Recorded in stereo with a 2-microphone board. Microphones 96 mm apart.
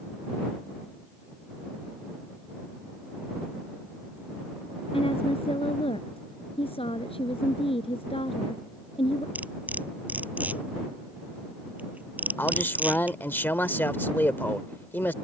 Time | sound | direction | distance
4.9 | a woman speaking | 75° left (ahead or behind) | ?
9.3 | cutlery clinking | 15° right (ahead or behind) | ?
12.4 | a man speaking | 20° left (ahead or behind) | ?